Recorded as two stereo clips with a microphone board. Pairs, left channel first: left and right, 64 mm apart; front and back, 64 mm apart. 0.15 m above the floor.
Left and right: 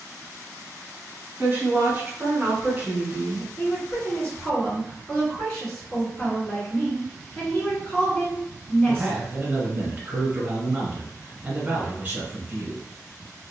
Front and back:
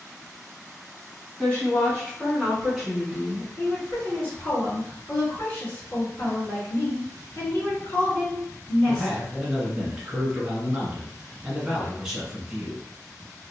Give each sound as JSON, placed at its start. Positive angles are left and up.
{"t": 1.4, "sound": "a woman speaking", "azimuth_deg": -55, "distance_m": 2.0}
{"t": 3.6, "sound": "a woman speaking", "azimuth_deg": 30, "distance_m": 1.9}
{"t": 8.9, "sound": "a man speaking", "azimuth_deg": -110, "distance_m": 1.2}